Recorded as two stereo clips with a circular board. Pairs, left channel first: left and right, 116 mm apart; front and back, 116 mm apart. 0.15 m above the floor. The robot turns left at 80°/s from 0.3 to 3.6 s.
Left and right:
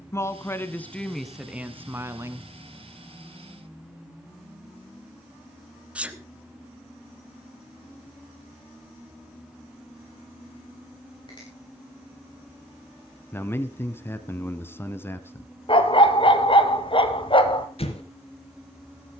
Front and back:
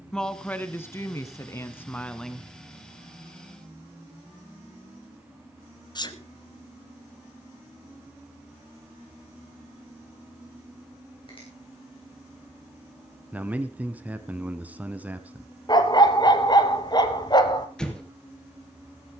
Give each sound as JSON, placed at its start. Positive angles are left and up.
{"t": 0.1, "sound": "a woman speaking", "azimuth_deg": 75, "distance_m": 1.1}
{"t": 6.0, "sound": "a sneeze", "azimuth_deg": -15, "distance_m": 1.4}
{"t": 11.3, "sound": "a finger snap", "azimuth_deg": 40, "distance_m": 8.0}
{"t": 13.3, "sound": "a man speaking", "azimuth_deg": 125, "distance_m": 1.1}
{"t": 15.7, "sound": "a dog barking", "azimuth_deg": 50, "distance_m": 1.3}
{"t": 17.8, "sound": "an explosion", "azimuth_deg": 85, "distance_m": 2.5}